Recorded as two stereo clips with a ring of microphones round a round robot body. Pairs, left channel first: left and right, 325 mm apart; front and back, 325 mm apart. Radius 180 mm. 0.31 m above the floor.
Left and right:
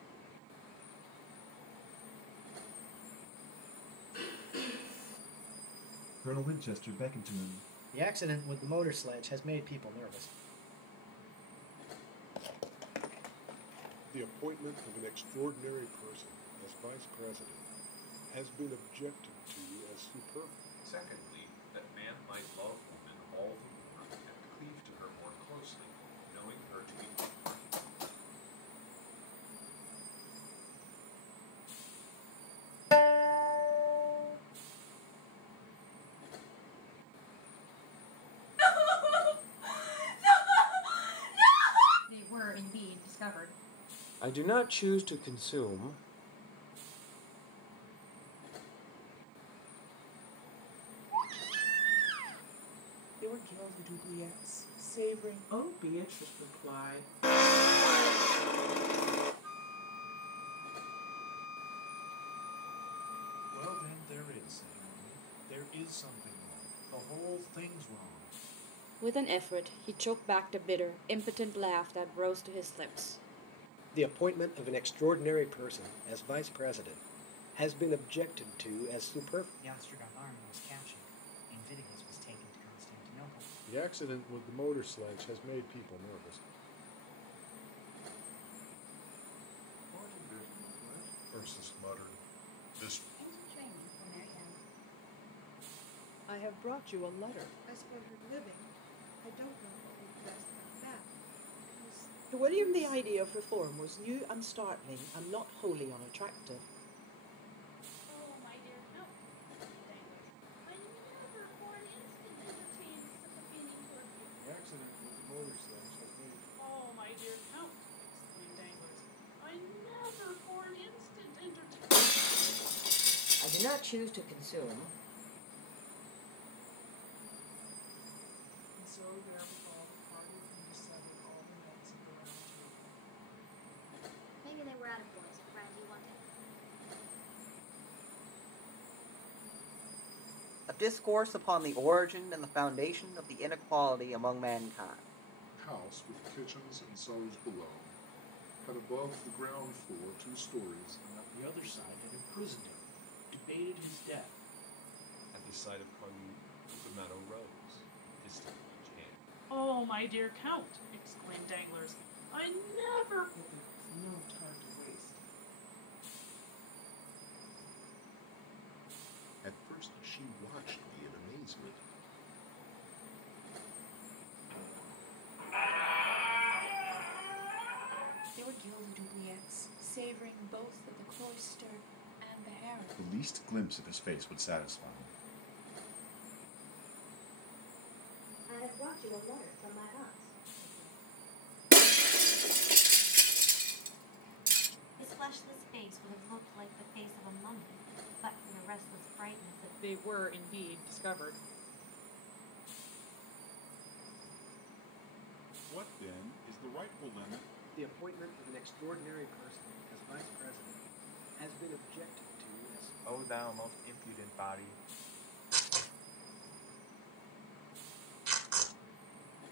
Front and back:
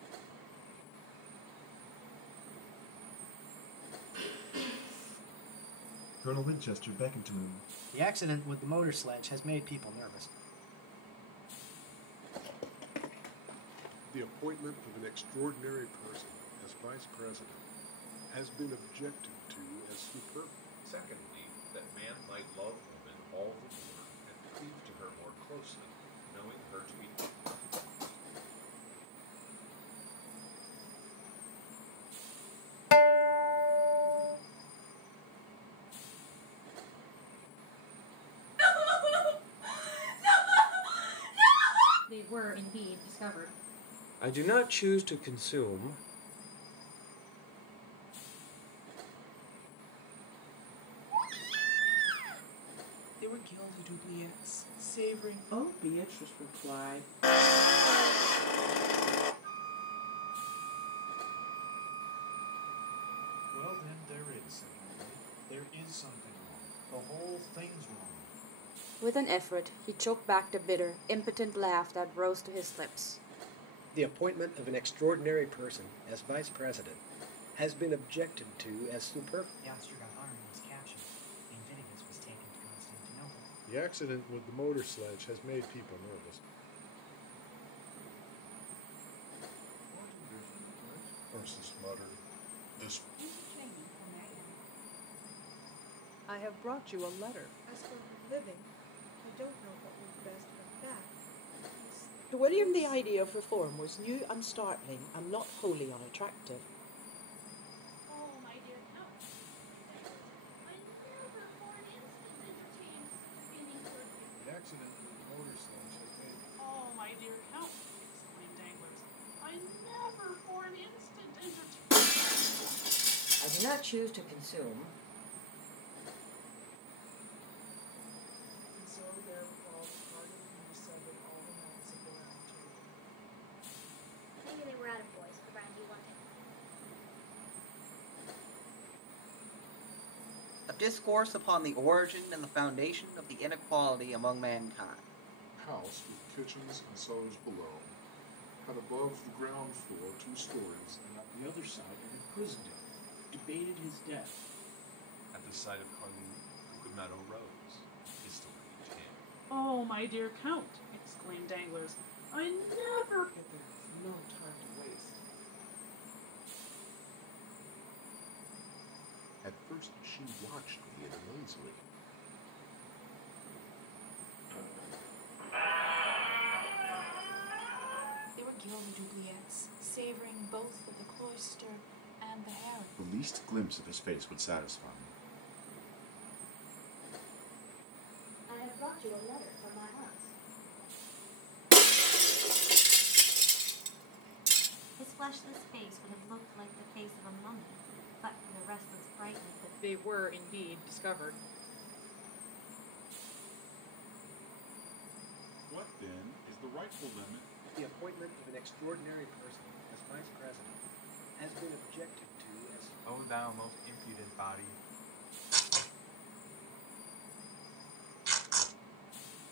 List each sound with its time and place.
4.1 s throat clearing: 150° left, 4 m
6.2 s a man speaking: 15° left, 1.7 m
7.9 s a man speaking: 150° right, 1.8 m
12.4 s footsteps: 80° left, 0.8 m; by 13.9 s 60° left, 2 m
14.1 s a man speaking: 150° right, 1.1 m
20.9 s a man speaking: 110° left, 5.5 m
27.2 s running footsteps: 110° left, 2 m; by 28.2 s 95° left, 2.5 m
32.9 s a guitar: 10° left, 1.2 m
38.6 s a scream: 130° left, 4 m
42.1 s a woman speaking: 95° left, 2.5 m
44.2 s a man speaking: 30° left, 0.9 m
51.1 s a baby crying: 130° right, 1.9 m
53.2 s a woman speaking: 15° left, 1.3 m
55.5 s a woman speaking: 115° left, 4 m
57.2 s a drill: 20° left, 2 m
59.4 s a flute: 125° left, 3 m
63.5 s a man speaking: 105° left, 2.5 m
69.0 s a woman speaking: 115° right, 0.9 m
73.9 s a man speaking: 140° left, 1.1 m
79.6 s a man speaking: 75° left, 3 m
83.7 s a man speaking: 35° left, 1.0 m
89.9 s a man speaking: 130° left, 2.5 m
91.3 s a man speaking: 115° left, 2 m
93.2 s a woman speaking: 110° left, 7.5 m
96.3 s a woman speaking: 90° left, 0.8 m
97.7 s a woman speaking: 155° left, 4.5 m
102.3 s a woman speaking: 50° right, 0.9 m
108.1 s a woman speaking: 145° left, 2.5 m
114.4 s a man speaking: 160° right, 2 m
116.6 s a woman speaking: 30° left, 2 m
121.9 s breaking glass: 95° left, 4 m
123.4 s a man speaking: 150° left, 6 m
128.8 s a woman speaking: 100° left, 4 m
134.4 s a woman speaking: 170° left, 5 m
140.7 s a man speaking: 170° right, 1.2 m
145.6 s a man speaking: 165° left, 4 m
151.3 s a man speaking: 115° left, 5 m
155.3 s a man speaking: 155° right, 2.5 m
159.5 s a woman speaking: 100° left, 3 m
163.3 s a woman speaking: 145° left, 8.5 m
169.4 s a man speaking: 75° left, 1.5 m
174.5 s a squeak: 120° left, 3.5 m
178.4 s a woman speaking: 150° right, 3 m
183.0 s a man speaking: 150° left, 2 m
188.5 s a woman speaking: 155° left, 7 m
191.7 s breaking glass: 155° right, 3.5 m
195.0 s a woman speaking: 100° left, 4 m
199.8 s a woman speaking: 40° left, 1.0 m
205.7 s a man speaking: 165° left, 3.5 m
207.7 s a man speaking: 175° left, 4 m
213.1 s a man speaking: 170° left, 2.5 m
215.5 s tearing paper: 135° right, 3.5 m